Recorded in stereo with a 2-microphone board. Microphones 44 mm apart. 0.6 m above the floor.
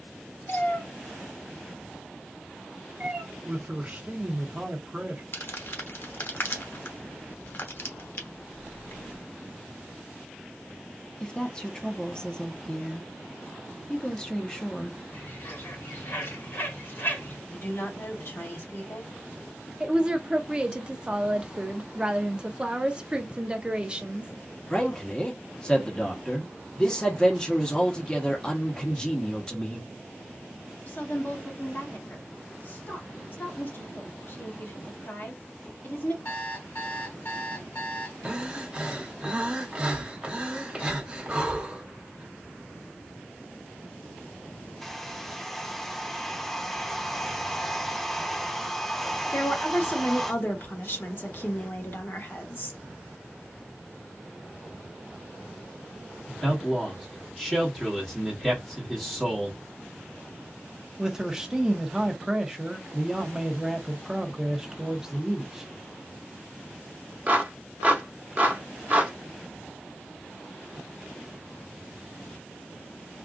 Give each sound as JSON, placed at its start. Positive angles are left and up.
{"t": 0.5, "sound": "a cat meowing", "side_deg": 65, "distance_m": 1.4}
{"t": 3.5, "sound": "a man speaking", "side_deg": -35, "distance_m": 1.0}
{"t": 5.3, "sound": "crumpling", "side_deg": 55, "distance_m": 0.9}
{"t": 11.2, "sound": "a woman speaking", "side_deg": 15, "distance_m": 0.8}
{"t": 15.1, "sound": "a bird", "side_deg": 60, "distance_m": 2.0}
{"t": 17.5, "sound": "a woman speaking", "side_deg": 65, "distance_m": 2.5}
{"t": 19.8, "sound": "a woman speaking", "side_deg": -25, "distance_m": 0.6}
{"t": 24.7, "sound": "a man speaking", "side_deg": 20, "distance_m": 1.0}
{"t": 30.9, "sound": "a woman speaking", "side_deg": 50, "distance_m": 1.6}
{"t": 36.2, "sound": "an alarm clock", "side_deg": 55, "distance_m": 1.2}
{"t": 38.2, "sound": "breathing", "side_deg": -20, "distance_m": 1.4}
{"t": 44.8, "sound": "a hair dryer", "side_deg": 5, "distance_m": 0.6}
{"t": 49.3, "sound": "a woman speaking", "side_deg": 50, "distance_m": 1.1}
{"t": 56.3, "sound": "a man speaking", "side_deg": 0, "distance_m": 1.3}
{"t": 61.0, "sound": "a man speaking", "side_deg": -15, "distance_m": 0.8}
{"t": 67.3, "sound": "a clap", "side_deg": -35, "distance_m": 1.1}